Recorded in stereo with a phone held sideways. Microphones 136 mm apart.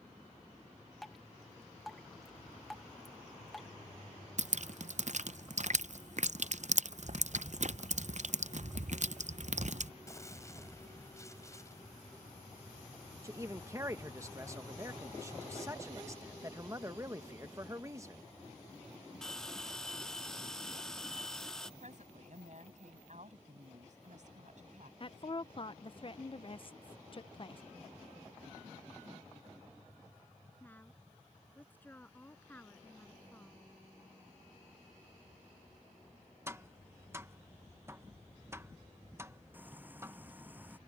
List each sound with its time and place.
1.0 s dripping: centre (ahead or behind)
4.4 s dripping: 60° right (ahead or behind)
10.1 s a gunshot: 25° left (ahead or behind)
13.2 s a man speaking: 20° right (ahead or behind)
19.2 s a bell: 5° left (ahead or behind)
21.8 s a woman speaking: 60° right (ahead or behind)
25.0 s a woman speaking: 40° left (ahead or behind)
30.6 s a woman speaking: 15° left (ahead or behind)
36.5 s tapping: 20° right (ahead or behind)
39.5 s frying: 15° right (ahead or behind)